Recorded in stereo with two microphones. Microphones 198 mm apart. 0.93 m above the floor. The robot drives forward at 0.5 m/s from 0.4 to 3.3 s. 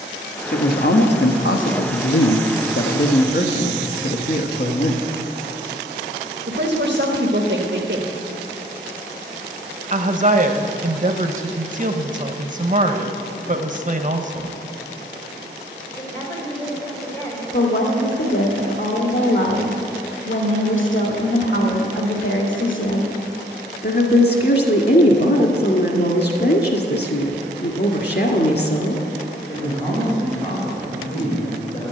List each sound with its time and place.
0.5 s a man speaking: 50° left (ahead or behind), 1.2 m; by 5.0 s 55° left (ahead or behind), 1.2 m
6.5 s a woman speaking: 65° right (ahead or behind), 1.3 m
9.9 s a woman speaking: 40° right (ahead or behind), 1.0 m
16.0 s a woman speaking: 15° left (ahead or behind), 4.5 m
17.5 s a woman speaking: 75° left (ahead or behind), 1.9 m
23.8 s a woman speaking: 55° left (ahead or behind), 1.8 m
29.5 s a man speaking: 30° left (ahead or behind), 4.5 m